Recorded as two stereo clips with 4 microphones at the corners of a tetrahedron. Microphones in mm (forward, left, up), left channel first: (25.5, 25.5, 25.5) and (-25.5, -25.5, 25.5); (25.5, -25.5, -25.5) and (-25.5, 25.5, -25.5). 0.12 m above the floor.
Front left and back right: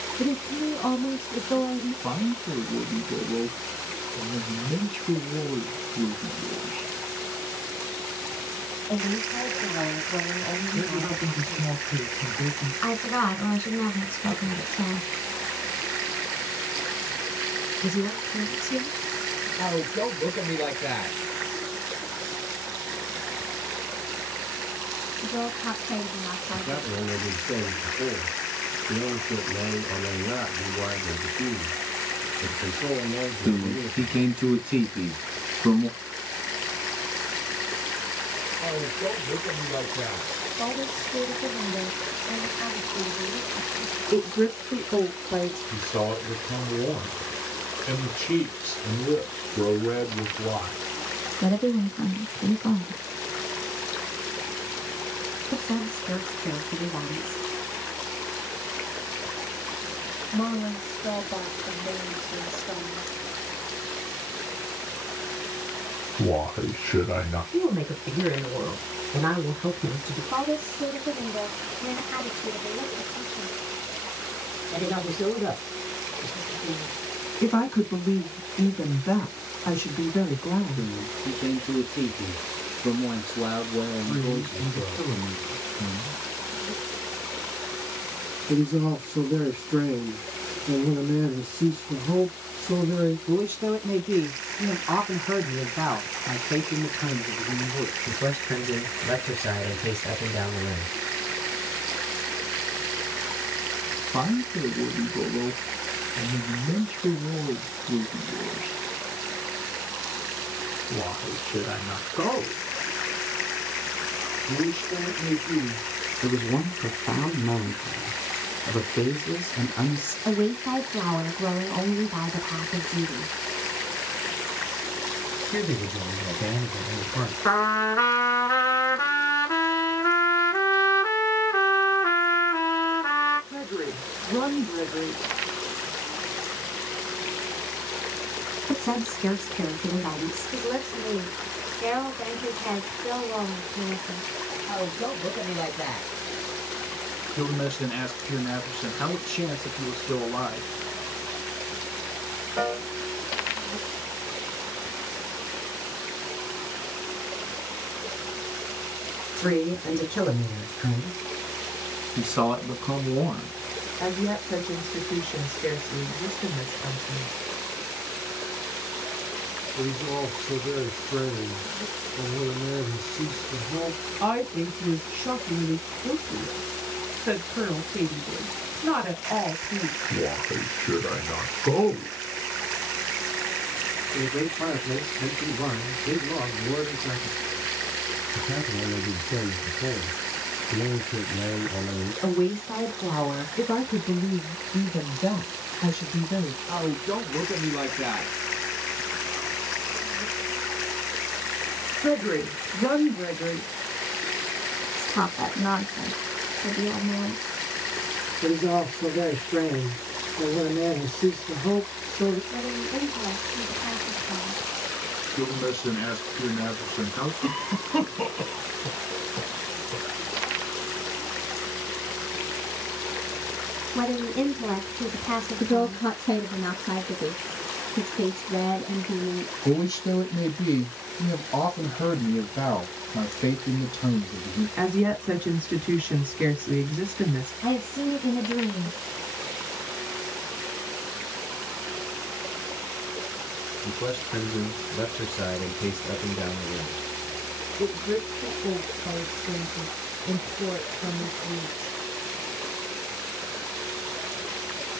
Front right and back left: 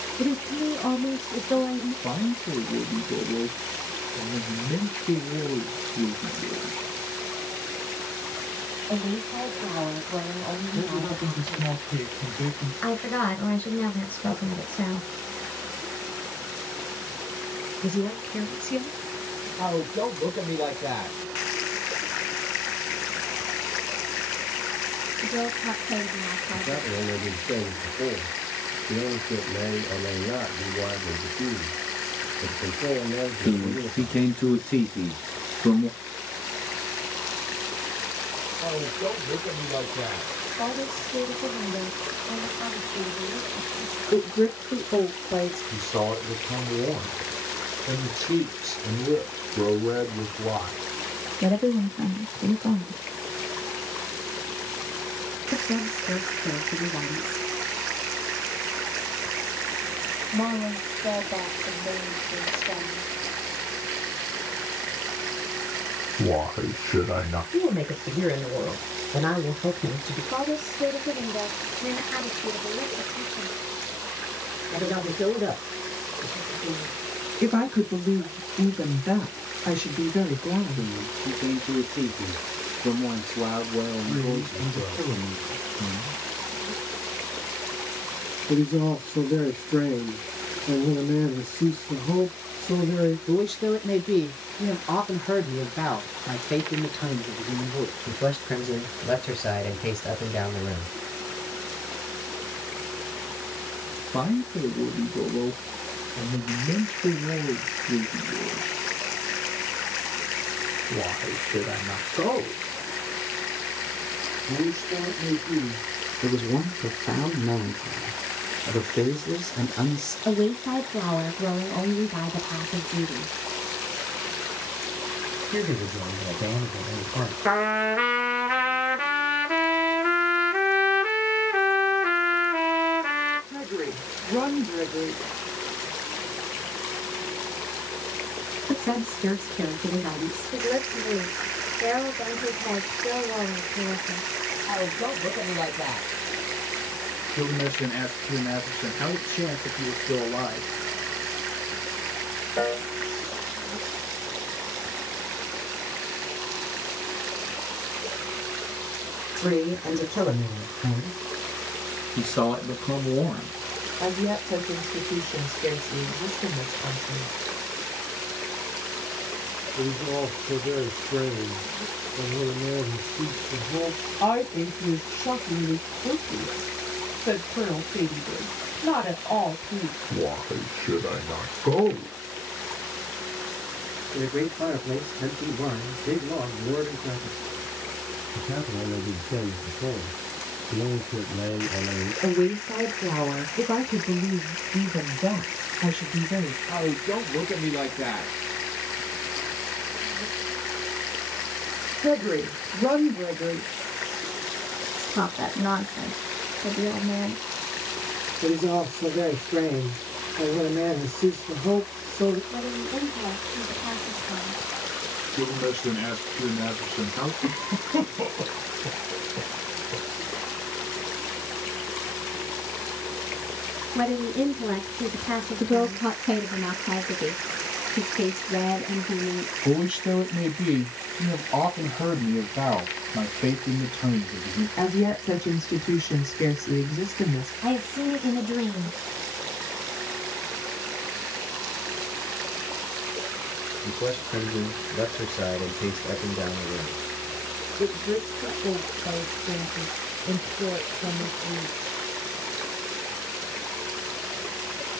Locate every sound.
0.2 s a woman speaking: 55° left, 1.2 m
2.0 s a man speaking: 40° right, 1.1 m
8.9 s a woman speaking: 80° left, 2.5 m
10.7 s a man speaking: 95° right, 2.0 m
12.8 s a woman speaking: straight ahead, 1.6 m
17.8 s a woman speaking: 15° left, 1.3 m
19.6 s a man speaking: 115° left, 3 m
25.2 s a woman speaking: 110° left, 1.6 m
26.5 s a man speaking: 45° right, 1.8 m
33.5 s a man speaking: 85° right, 1.1 m
38.6 s a man speaking: 95° left, 2.5 m
40.6 s a woman speaking: 95° left, 3 m
44.1 s a woman speaking: 40° right, 1.6 m
45.7 s a man speaking: 110° left, 2.5 m
51.4 s a woman speaking: 80° left, 1.5 m
55.5 s a woman speaking: 5° left, 1.1 m
60.3 s a woman speaking: 80° left, 2.5 m
66.2 s a man speaking: 105° left, 2.5 m
67.5 s a woman speaking: 165° right, 1.3 m
70.3 s a woman speaking: 150° right, 1.1 m
74.7 s a woman speaking: 135° left, 1.4 m
77.4 s a woman speaking: 70° left, 1.6 m
80.8 s a man speaking: 110° left, 2.5 m
84.0 s a man speaking: 70° left, 1.7 m
88.5 s a man speaking: 85° right, 1.3 m
93.3 s a man speaking: 130° right, 1.2 m
98.1 s a man speaking: 115° right, 2 m
104.1 s a man speaking: 95° right, 1.1 m
110.9 s a man speaking: 130° left, 1.4 m
114.5 s a man speaking: 105° left, 2.5 m
116.2 s a man speaking: 25° left, 1.3 m
120.2 s a woman speaking: 100° right, 1.4 m
125.5 s a man speaking: 125° left, 1.6 m
127.5 s a trumpet: 75° left, 0.7 m
133.5 s a woman speaking: 60° left, 1.5 m
138.7 s a woman speaking: 115° left, 1.5 m
140.5 s a woman speaking: 165° left, 1.3 m
144.7 s a man speaking: 110° left, 2.5 m
147.4 s a man speaking: 25° right, 1.4 m
152.6 s a piano: 85° right, 0.9 m
159.4 s a man speaking: 110° left, 2.5 m
162.2 s a man speaking: 90° right, 1.1 m
164.0 s a woman speaking: 105° left, 2.0 m
169.8 s a man speaking: 140° left, 1.3 m
174.2 s a woman speaking: 80° right, 2.0 m
180.1 s a man speaking: 105° left, 1.7 m
184.1 s a man speaking: 115° left, 1.3 m
188.3 s a man speaking: 90° left, 3 m
192.2 s a woman speaking: 20° left, 1.6 m
193.6 s a woman speaking: 70° left, 2.5 m
196.7 s a man speaking: 85° right, 1.2 m
202.0 s a woman speaking: 100° left, 2.5 m
205.0 s a woman speaking: 120° left, 1.2 m
208.4 s a man speaking: 115° left, 1.4 m
212.5 s a woman speaking: 90° left, 2.5 m
215.4 s a man speaking: 90° left, 2.5 m
217.4 s a cough: 125° left, 2 m
223.9 s a woman speaking: 145° left, 1.2 m
225.6 s a woman speaking: 60° left, 2 m
229.7 s a man speaking: 65° left, 2 m
234.8 s a woman speaking: 70° right, 1.9 m
237.6 s a woman speaking: 75° left, 2.5 m
243.8 s a man speaking: 10° left, 1.6 m
247.8 s a woman speaking: 160° left, 1.3 m